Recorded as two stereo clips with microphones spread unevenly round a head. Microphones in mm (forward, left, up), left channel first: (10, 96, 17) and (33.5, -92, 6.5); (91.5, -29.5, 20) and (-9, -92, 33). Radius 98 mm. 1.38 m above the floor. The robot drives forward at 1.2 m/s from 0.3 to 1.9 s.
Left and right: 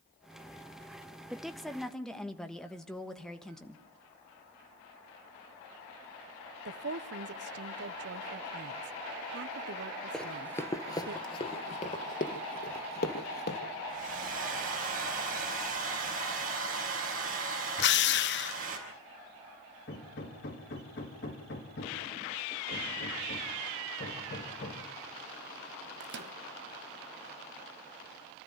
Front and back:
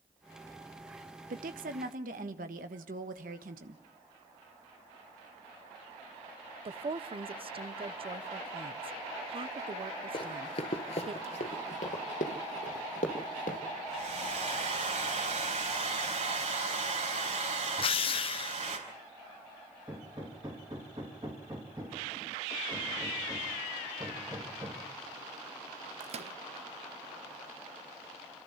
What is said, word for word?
But Dick said nothing to anybody of his duel with Harry Kenton. The four friends exchanged their joyful cries. Half of the work was done.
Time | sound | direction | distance
1.3 | a woman speaking | 170° right | 0.5 m
6.7 | a woman speaking | 105° right | 0.9 m
10.1 | running footsteps | 15° left | 1.6 m
13.9 | a hair dryer | 135° right | 4 m
17.8 | a drill | 75° left | 0.8 m
19.9 | hammering | 140° left | 1.9 m
26.0 | a microwave | 120° right | 0.8 m